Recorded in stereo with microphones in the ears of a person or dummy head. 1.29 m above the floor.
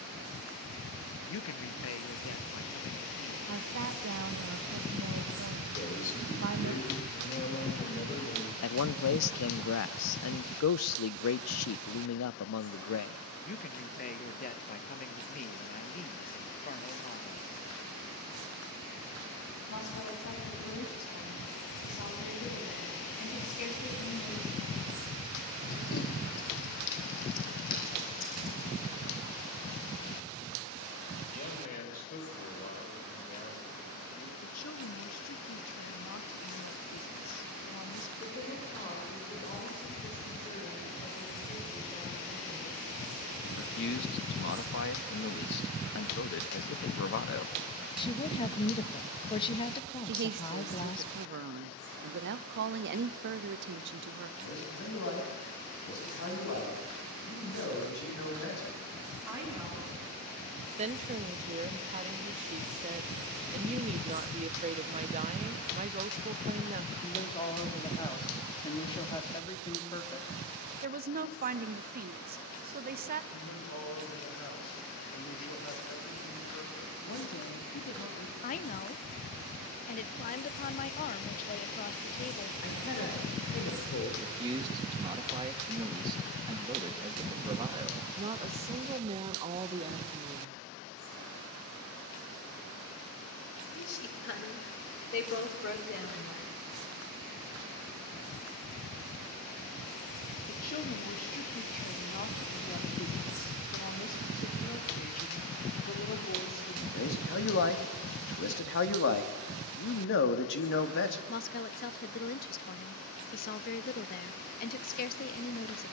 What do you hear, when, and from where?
1.3 s a man speaking: 65° left (ahead or behind), 0.5 m; by 4.4 s 75° left (ahead or behind), 2 m
3.5 s a woman speaking: 70° right (ahead or behind), 1.4 m
5.7 s a man speaking: 40° left (ahead or behind), 5 m
8.6 s a man speaking: 85° left, 0.6 m
13.4 s a man speaking: 40° left (ahead or behind), 1.7 m
19.7 s a woman speaking: 80° left, 7.5 m
25.6 s running footsteps: 40° left (ahead or behind), 3 m; by 30.8 s 20° left (ahead or behind), 7 m
31.3 s a man speaking: 45° left (ahead or behind), 5.5 m
34.4 s a woman speaking: 85° left, 1.7 m
38.2 s a woman speaking: 35° left (ahead or behind), 5.5 m
43.4 s a man speaking: 65° left (ahead or behind), 1.4 m
48.0 s a woman speaking: 25° left (ahead or behind), 1.5 m
50.1 s a woman speaking: 60° right (ahead or behind), 0.9 m
54.4 s a man speaking: 75° left (ahead or behind), 8 m
59.3 s a woman speaking: 15° right (ahead or behind), 9.5 m
60.8 s a woman speaking: 35° right (ahead or behind), 1.0 m
67.0 s a man speaking: 25° left (ahead or behind), 2.5 m
70.8 s a woman speaking: 45° right (ahead or behind), 1.0 m
73.3 s a man speaking: 75° left (ahead or behind), 6 m
77.0 s a woman speaking: 90° left, 2.5 m
78.4 s a woman speaking: 40° left (ahead or behind), 0.5 m
82.6 s a man speaking: 55° left (ahead or behind), 3.5 m
84.1 s a man speaking: 20° right (ahead or behind), 1.3 m
88.2 s a woman speaking: 25° right (ahead or behind), 0.9 m
93.7 s a woman speaking: 60° left (ahead or behind), 3.5 m
100.5 s a woman speaking: 45° left (ahead or behind), 2.5 m
106.9 s a man speaking: 65° left (ahead or behind), 2 m
111.3 s a woman speaking: 50° left (ahead or behind), 0.9 m